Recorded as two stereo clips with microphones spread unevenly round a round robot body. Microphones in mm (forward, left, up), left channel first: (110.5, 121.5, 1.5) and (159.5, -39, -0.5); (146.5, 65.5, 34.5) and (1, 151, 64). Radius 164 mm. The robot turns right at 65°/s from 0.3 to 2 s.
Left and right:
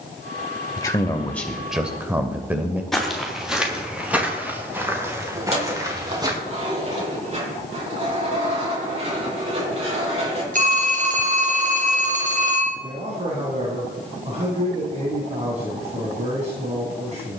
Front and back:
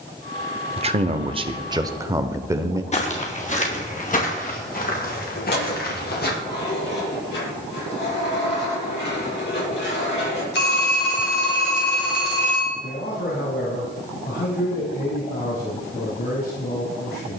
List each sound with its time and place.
0.8 s a man speaking: 140° left, 0.9 m; by 2.8 s 140° right, 0.9 m
2.9 s footsteps: 20° left, 5 m; by 6.3 s 5° right, 5.5 m
5.3 s keys jangling: 25° right, 7.5 m
10.5 s a phone ringing: 35° right, 4.5 m
12.8 s a man speaking: 30° right, 3.5 m